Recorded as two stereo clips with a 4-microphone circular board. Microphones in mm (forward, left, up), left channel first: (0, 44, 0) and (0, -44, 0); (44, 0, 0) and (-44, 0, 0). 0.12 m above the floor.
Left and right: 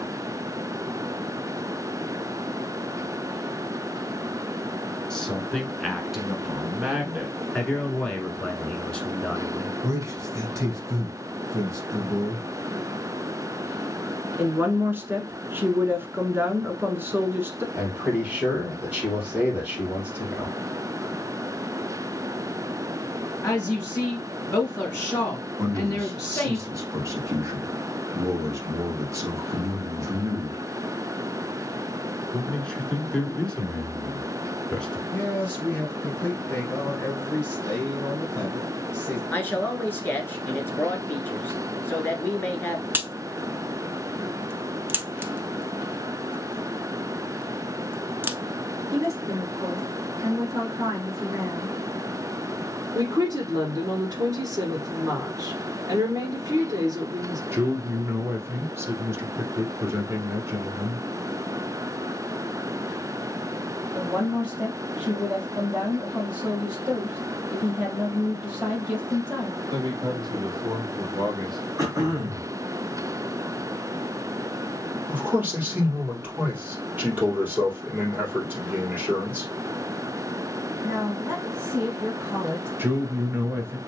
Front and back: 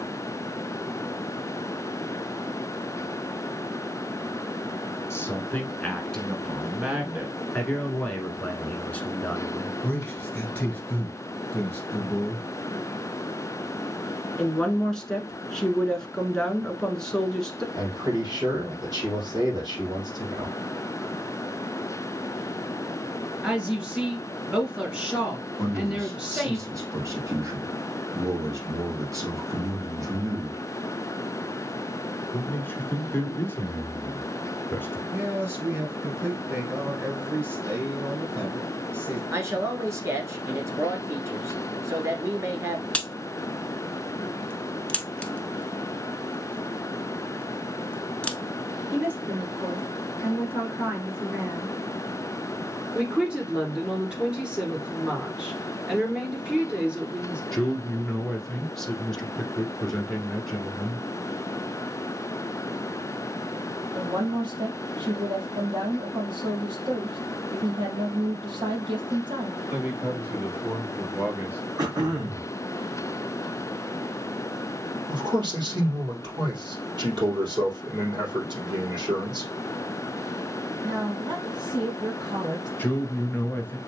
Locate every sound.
5.1 s a man speaking: 15° left, 1.2 m; by 7.3 s 145° right, 1.2 m
7.5 s a man speaking: 35° left, 1.3 m
9.8 s a man speaking: 65° right, 1.8 m
14.4 s a woman speaking: 75° right, 1.2 m
17.8 s a man speaking: 160° right, 3 m
23.4 s a woman speaking: 115° left, 1.7 m
25.6 s a man speaking: 135° right, 2 m
32.3 s a man speaking: 20° left, 1.2 m
35.1 s a man speaking: 140° left, 2 m
39.3 s a man speaking: 145° left, 1.4 m
42.9 s a crack: 60° right, 0.7 m
48.9 s a woman speaking: 115° right, 1.5 m
52.9 s a woman speaking: 105° right, 2.5 m
57.5 s a man speaking: 80° right, 1.3 m
63.9 s a woman speaking: 165° right, 3 m
69.7 s a man speaking: 115° right, 1.9 m
71.8 s throat clearing: 140° right, 1.9 m
75.1 s a man speaking: 155° right, 3 m
80.8 s a woman speaking: 155° right, 3 m
82.8 s a man speaking: 55° right, 1.3 m